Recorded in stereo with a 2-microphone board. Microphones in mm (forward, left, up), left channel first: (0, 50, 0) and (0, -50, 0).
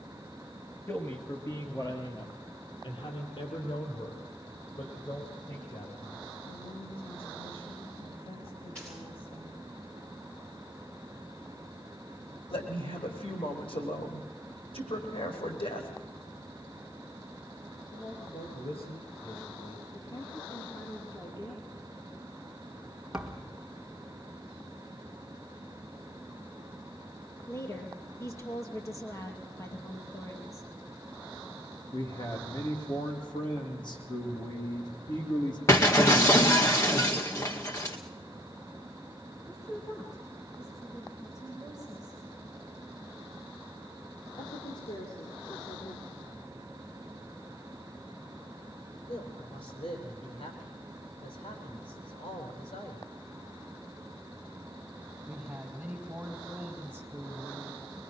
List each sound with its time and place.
0.9 s a man speaking: 25° left (ahead or behind), 1.7 m; by 6.3 s 75° left (ahead or behind), 5 m
6.5 s a woman speaking: 75° left (ahead or behind), 6.5 m
8.8 s a dropped coin: 10° left (ahead or behind), 6 m
12.5 s a man speaking: 75° left (ahead or behind), 4.5 m
17.9 s a man speaking: 75° left (ahead or behind), 7 m
19.9 s a woman speaking: 40° left (ahead or behind), 3.5 m
23.1 s a thud: 5° right (ahead or behind), 1.9 m
27.5 s a woman speaking: 30° left (ahead or behind), 2.5 m
31.9 s a man speaking: 50° left (ahead or behind), 4 m
35.7 s breaking glass: 30° left (ahead or behind), 1.9 m
39.5 s a woman speaking: 30° left (ahead or behind), 4.5 m
44.4 s a woman speaking: 65° left (ahead or behind), 3 m
49.1 s a man speaking: 70° left (ahead or behind), 5 m
55.3 s a man speaking: 15° right (ahead or behind), 3.5 m